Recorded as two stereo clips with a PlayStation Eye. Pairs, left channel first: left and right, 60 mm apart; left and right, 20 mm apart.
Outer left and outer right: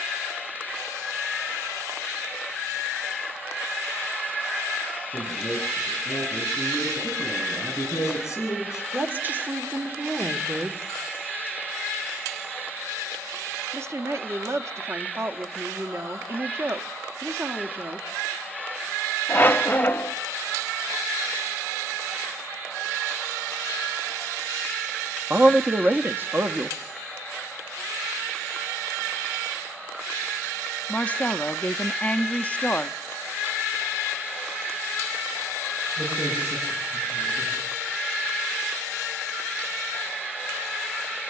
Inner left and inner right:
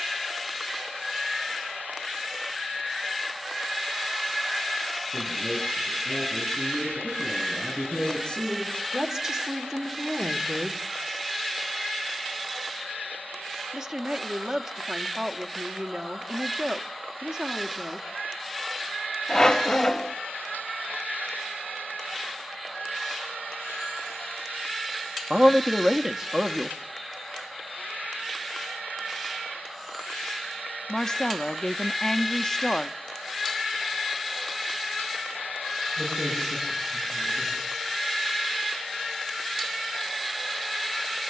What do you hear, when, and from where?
5.1 s a man speaking: 45° left (ahead or behind), 9 m
8.9 s a woman speaking: 35° right (ahead or behind), 1.7 m
13.7 s a woman speaking: 50° right (ahead or behind), 1.1 m
19.3 s a squeak: 35° left (ahead or behind), 0.6 m
25.3 s a man speaking: 30° right (ahead or behind), 0.7 m
30.9 s a woman speaking: 25° left (ahead or behind), 0.6 m
36.0 s a man speaking: 20° right (ahead or behind), 9 m